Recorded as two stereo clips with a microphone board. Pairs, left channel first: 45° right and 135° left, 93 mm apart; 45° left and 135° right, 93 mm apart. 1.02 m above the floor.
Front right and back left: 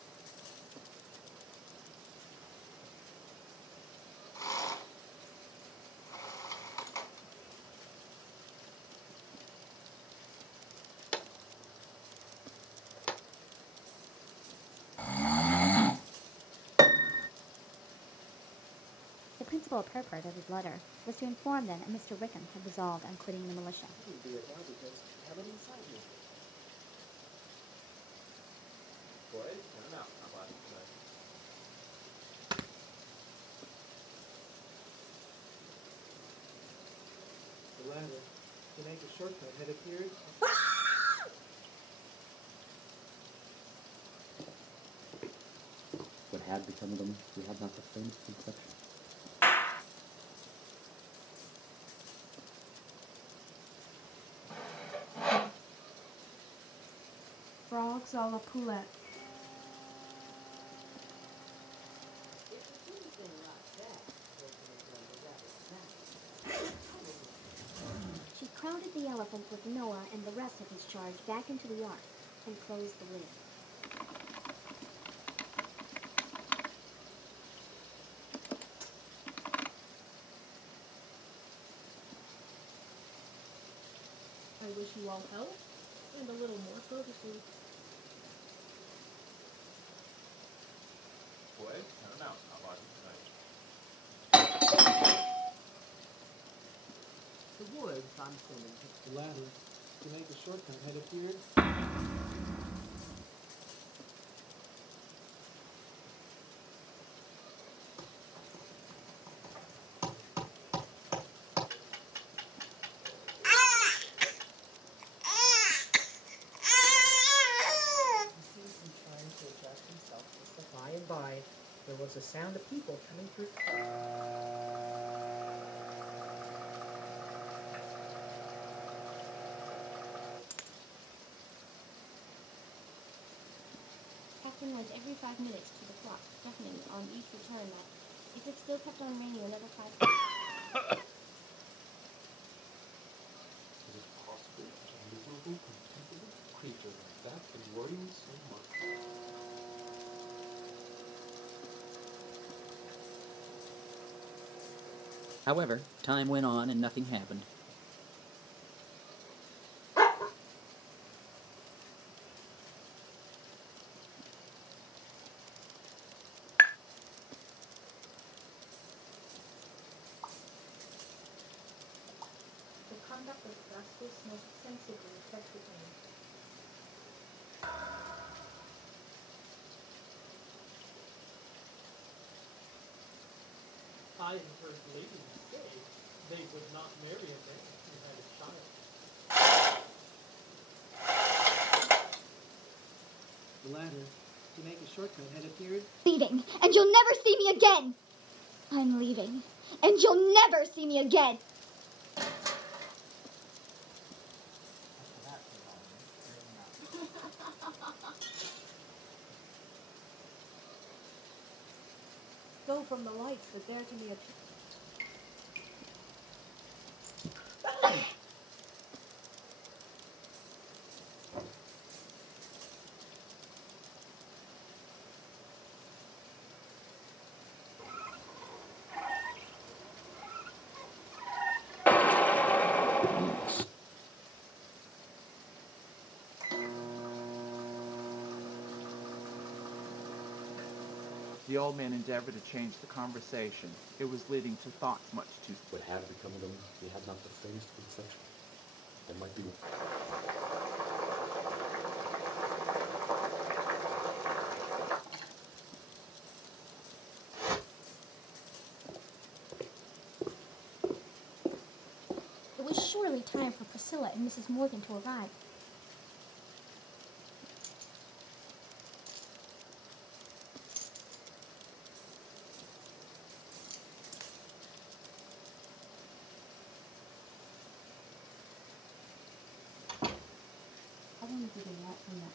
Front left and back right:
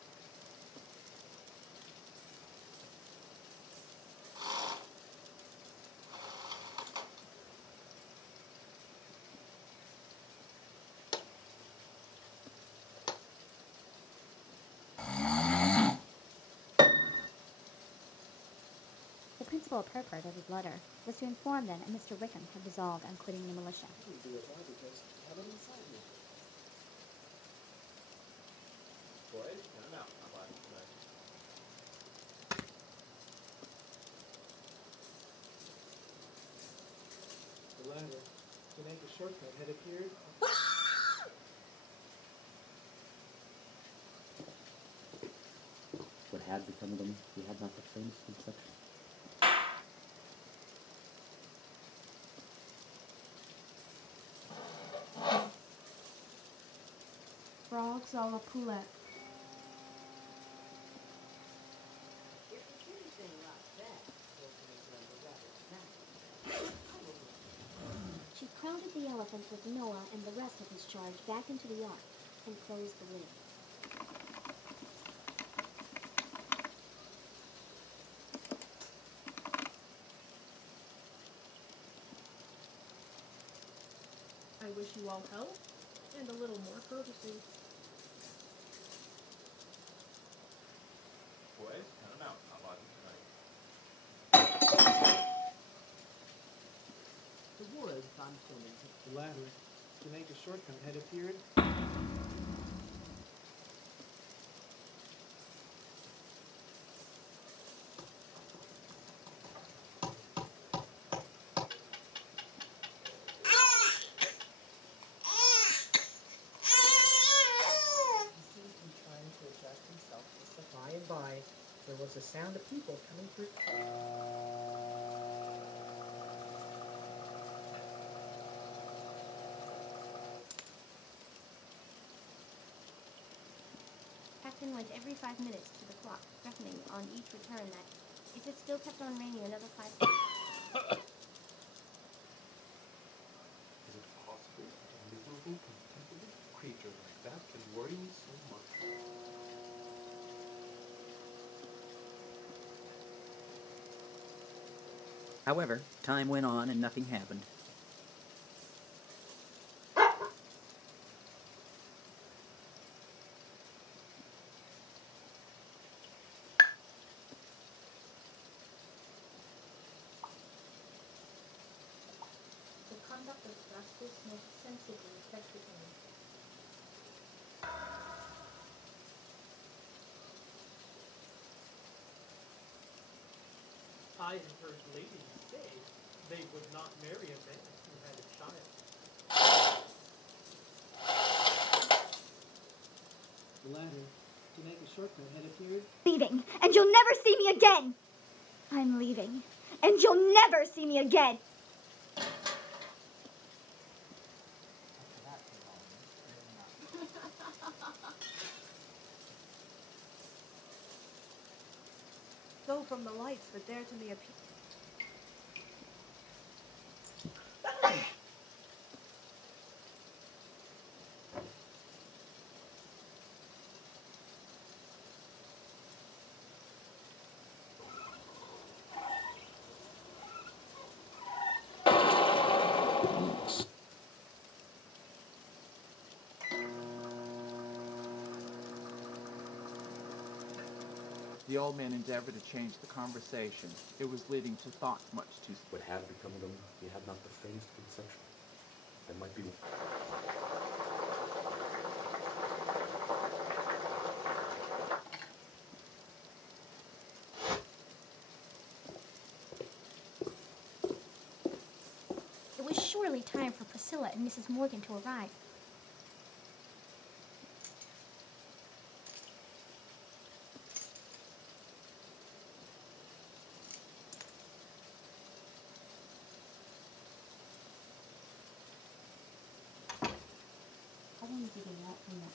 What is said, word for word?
The principal purport of his letter was to inform them that Mister Wickham had resolved on quitting the militia. The latter, to make a shortcut, had appeared. What had become of them? We had not the faintest conception. Frogs a la poulette. She crowded the elephant with Noah and the rest of his charge back into the ark and closed the lid. I wish you all health and a little more courtesy. Boys, turn them out. How about tonight? The woods, I'm swimming. The latter, to make a shortcut, had appeared. By and by, there was a sound of people coming through. Captain went every five minutes to the clock, threatening on each return that if it still kept on ringing another five minutes. Is it possible that a miserable, contemptible creature like that can worry me so much? However, time went on and nothing happened. The conduct of justice most sensibly affected him. I have heard ladies say they would not marry a man who had a child. The latter, to make a shortcut, had appeared. Leaving, and you'll never see me again. I'm leaving, and you'll never see me again. Go from the lights that there to me appear. The old man endeavored to change the conversation. It was leading to thoughts much too... What had become of them, we had not the faintest conception. There might be... It was surely time for Priscilla and Missus Morgan to arrive. I didn't even know from that.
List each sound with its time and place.
4.3 s a rattle: 105° right, 2 m
11.1 s a drawer: 30° left, 0.9 m
15.0 s snoring: 15° right, 0.7 m
16.8 s a piano: 175° right, 0.7 m
19.4 s a woman speaking: straight ahead, 0.7 m
24.0 s a man speaking: 60° left, 1.9 m
29.3 s a man speaking: 160° right, 3.5 m
32.5 s snoring: 170° left, 1.2 m
37.8 s a man speaking: 165° right, 3 m
40.4 s a scream: 70° left, 2.5 m
44.4 s footsteps: 120° right, 3 m; by 46.1 s 140° right, 4.5 m
46.3 s a man speaking: straight behind, 1.2 m
49.4 s a clap: 110° right, 0.9 m
54.5 s sawing: 35° left, 1.3 m
57.7 s a woman speaking: 100° right, 1.8 m
59.0 s a microwave: 110° right, 4.5 m
62.5 s a woman speaking: 165° left, 3 m
66.4 s a zipper: 165° right, 7 m
68.3 s a woman speaking: 160° right, 1.6 m
73.8 s typing on a keyboard: 10° left, 0.6 m
78.8 s a dropped coin: 155° right, 7 m
84.6 s a woman speaking: 140° left, 1.5 m
91.6 s a man speaking: 170° right, 7 m
94.3 s a doorbell: 75° left, 0.8 m
97.6 s a woman speaking: 25° left, 1.4 m
99.0 s a man speaking: 130° left, 2 m
101.6 s an explosion: 60° left, 0.9 m
108.0 s typing on a keyboard: 165° right, 7.5 m
111.7 s ticking: 170° right, 2 m
113.4 s a baby crying: 45° left, 2 m
118.3 s a woman speaking: 110° left, 4.5 m
120.7 s a man speaking: 110° right, 1.6 m
123.6 s a microwave: 65° left, 3 m
130.5 s a dropped coin: 110° right, 0.8 m
134.4 s a woman speaking: 125° left, 1.8 m
140.0 s a cough: 35° left, 1.1 m
143.9 s a man speaking: 160° left, 3 m
148.7 s a microwave: 140° right, 6 m
155.5 s a man speaking: 165° left, 0.7 m
160.0 s a dog barking: 95° right, 1.1 m
166.6 s tapping: 15° left, 0.7 m
170.2 s a pop: 155° right, 1.8 m
172.9 s a woman speaking: 170° right, 4.5 m
177.6 s a thud: straight behind, 2.0 m
184.2 s a woman speaking: 120° left, 3.5 m
189.3 s a rattle: 70° left, 1.9 m
193.6 s a man speaking: 50° left, 2.5 m
196.1 s a shout: 110° left, 0.7 m
202.2 s crushing: 175° right, 1.4 m
205.0 s a man speaking: 175° left, 6.5 m
206.8 s laughter: straight behind, 6.5 m
208.2 s dishes clattering: 150° left, 3 m
212.7 s a woman speaking: 130° left, 1.8 m
214.4 s dripping: 165° right, 4.5 m
217.6 s a sneeze: 175° left, 1.5 m
221.3 s knocking: 150° left, 1.7 m
227.8 s a squeak: 65° left, 1.4 m
231.9 s a drill: 25° left, 0.7 m
236.4 s a microwave: straight behind, 1.8 m
241.5 s a woman speaking: 175° right, 0.9 m
245.7 s a man speaking: 110° left, 2.5 m
249.6 s boiling: 160° right, 5.5 m
255.1 s cutlery clinking: 125° left, 3 m
257.3 s a whoosh: 165° right, 5 m
258.9 s footsteps: 65° left, 3.5 m; by 263.5 s 110° left, 4 m
262.6 s a woman speaking: 60° right, 1.0 m
267.6 s keys jangling: 155° left, 1.7 m
274.1 s a dropped coin: 90° left, 1.4 m
279.9 s a door slam: 135° left, 5.5 m
281.2 s a woman speaking: 165° right, 6.5 m